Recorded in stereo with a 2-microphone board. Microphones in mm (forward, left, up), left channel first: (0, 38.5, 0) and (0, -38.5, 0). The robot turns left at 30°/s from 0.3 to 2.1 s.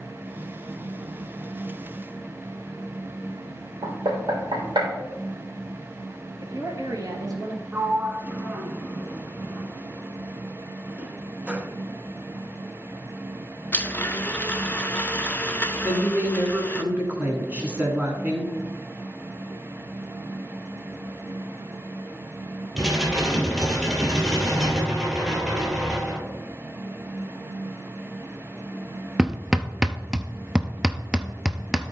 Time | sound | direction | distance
3.8 | knocking | 65° right (ahead or behind) | 3.5 m
6.4 | a woman speaking | 50° right (ahead or behind) | 2.5 m
7.7 | a sliding door | 20° right (ahead or behind) | 0.7 m
13.7 | a blender | 25° left (ahead or behind) | 0.6 m
15.8 | a woman speaking | 20° right (ahead or behind) | 1.6 m
22.8 | dishes clattering | 5° right (ahead or behind) | 2.5 m
29.2 | hammering | 5° right (ahead or behind) | 0.6 m